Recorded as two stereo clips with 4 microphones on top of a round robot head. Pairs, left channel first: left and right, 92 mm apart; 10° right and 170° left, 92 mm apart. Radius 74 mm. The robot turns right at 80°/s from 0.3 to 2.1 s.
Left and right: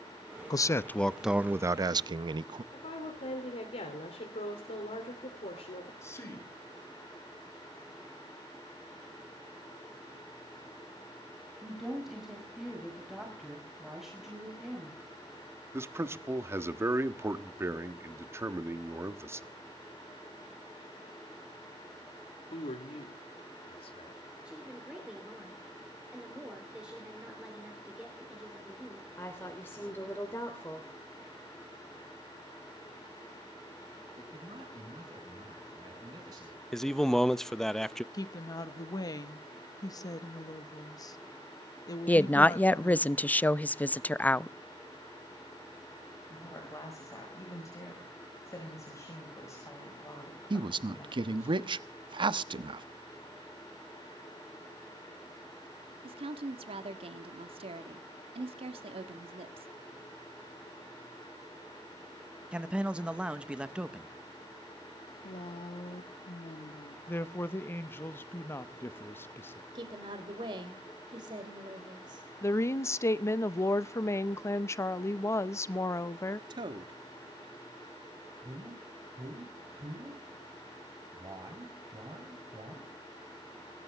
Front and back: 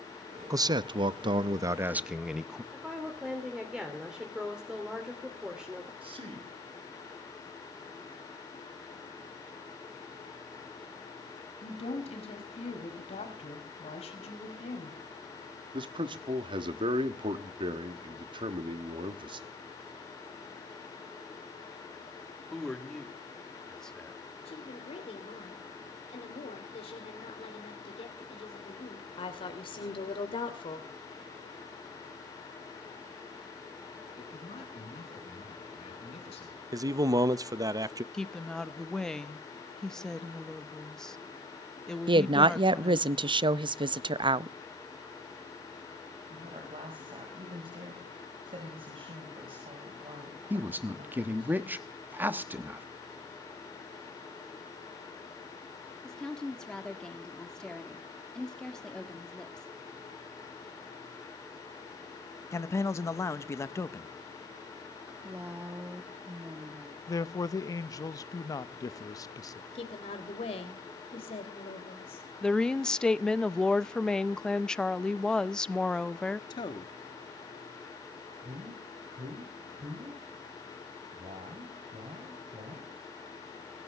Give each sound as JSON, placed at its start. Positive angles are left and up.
{"t": 0.5, "sound": "a man speaking", "azimuth_deg": 125, "distance_m": 0.6}
{"t": 2.7, "sound": "a woman speaking", "azimuth_deg": 90, "distance_m": 3.0}
{"t": 6.0, "sound": "a man speaking", "azimuth_deg": 150, "distance_m": 6.5}
{"t": 11.6, "sound": "a woman speaking", "azimuth_deg": -5, "distance_m": 5.5}
{"t": 15.7, "sound": "a man speaking", "azimuth_deg": -150, "distance_m": 1.4}
{"t": 22.5, "sound": "a man speaking", "azimuth_deg": 75, "distance_m": 1.8}
{"t": 24.4, "sound": "a woman speaking", "azimuth_deg": -10, "distance_m": 3.0}
{"t": 29.2, "sound": "a woman speaking", "azimuth_deg": 20, "distance_m": 3.0}
{"t": 34.2, "sound": "a man speaking", "azimuth_deg": -35, "distance_m": 8.0}
{"t": 36.7, "sound": "a man speaking", "azimuth_deg": 175, "distance_m": 0.6}
{"t": 38.1, "sound": "a woman speaking", "azimuth_deg": 75, "distance_m": 1.3}
{"t": 42.1, "sound": "a woman speaking", "azimuth_deg": 160, "distance_m": 0.5}
{"t": 46.3, "sound": "a woman speaking", "azimuth_deg": 145, "distance_m": 5.0}
{"t": 50.5, "sound": "a woman speaking", "azimuth_deg": -115, "distance_m": 1.1}
{"t": 56.0, "sound": "a woman speaking", "azimuth_deg": -90, "distance_m": 1.6}
{"t": 62.5, "sound": "a man speaking", "azimuth_deg": -25, "distance_m": 1.0}
{"t": 65.1, "sound": "a woman speaking", "azimuth_deg": 105, "distance_m": 1.2}
{"t": 67.1, "sound": "a man speaking", "azimuth_deg": 30, "distance_m": 0.8}
{"t": 69.8, "sound": "a woman speaking", "azimuth_deg": -40, "distance_m": 3.0}
{"t": 72.4, "sound": "a woman speaking", "azimuth_deg": 70, "distance_m": 0.6}
{"t": 76.5, "sound": "a man speaking", "azimuth_deg": -50, "distance_m": 1.5}
{"t": 78.4, "sound": "a man speaking", "azimuth_deg": -140, "distance_m": 4.0}